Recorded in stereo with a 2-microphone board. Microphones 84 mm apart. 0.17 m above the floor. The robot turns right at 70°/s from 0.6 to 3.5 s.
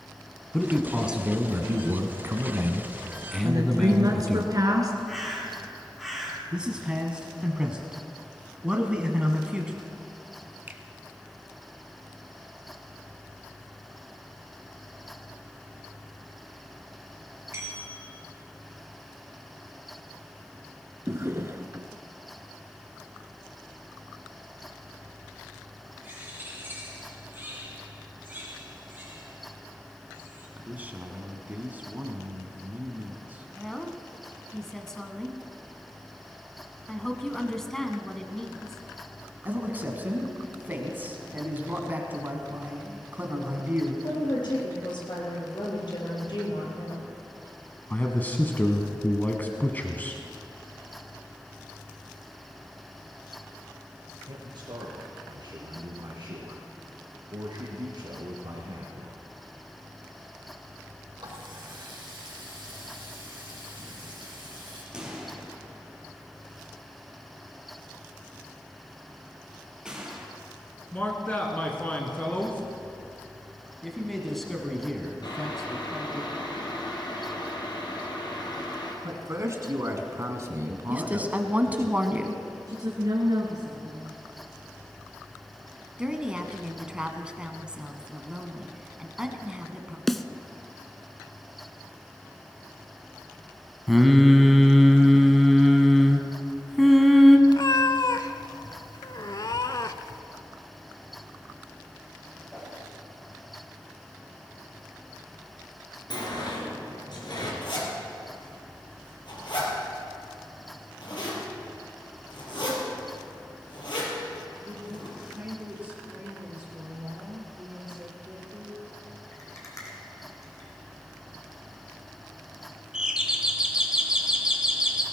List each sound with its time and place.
0.5 s a man speaking: 165° left, 1.2 m; by 4.4 s 10° left, 1.2 m
3.4 s a woman speaking: 50° right (ahead or behind), 2 m
5.1 s a bird: centre (ahead or behind), 3 m
6.5 s a man speaking: 10° right (ahead or behind), 1.2 m
10.7 s a finger snap: 25° right (ahead or behind), 1.1 m
17.5 s a bell: 35° right (ahead or behind), 2.5 m
21.1 s a drawer: 30° right (ahead or behind), 0.8 m
26.0 s a bird: 25° right (ahead or behind), 4 m
30.6 s a man speaking: 20° right (ahead or behind), 1.4 m
33.6 s a woman speaking: 5° left (ahead or behind), 1.1 m
39.5 s a man speaking: 25° right (ahead or behind), 1.8 m
44.0 s a woman speaking: 65° left (ahead or behind), 4 m
47.9 s a man speaking: 20° left (ahead or behind), 1.0 m
54.2 s a man speaking: 60° right (ahead or behind), 2.5 m
61.2 s a running tap: 65° right (ahead or behind), 4.5 m
64.9 s a pop: 10° right (ahead or behind), 3 m
70.9 s a man speaking: 20° left (ahead or behind), 2 m
73.8 s a man speaking: 5° left (ahead or behind), 1.4 m
75.2 s boiling: 60° left (ahead or behind), 2.5 m
79.0 s a man speaking: 35° right (ahead or behind), 1.4 m
80.9 s a woman speaking: 20° right (ahead or behind), 1.1 m
82.7 s a woman speaking: 50° right (ahead or behind), 2 m
86.0 s a woman speaking: 10° right (ahead or behind), 1.2 m
90.1 s a snare drum: centre (ahead or behind), 0.5 m
93.9 s singing: centre (ahead or behind), 1.1 m
97.5 s a cat meowing: 55° left (ahead or behind), 0.5 m
102.5 s a whoosh: 15° left (ahead or behind), 6 m
106.1 s a sliding door: 60° left (ahead or behind), 3 m
107.6 s a zipper: 70° left (ahead or behind), 4 m
114.6 s a woman speaking: 20° right (ahead or behind), 3.5 m
119.3 s a rattle: 40° left (ahead or behind), 3.5 m
122.9 s a doorbell: 10° right (ahead or behind), 1.8 m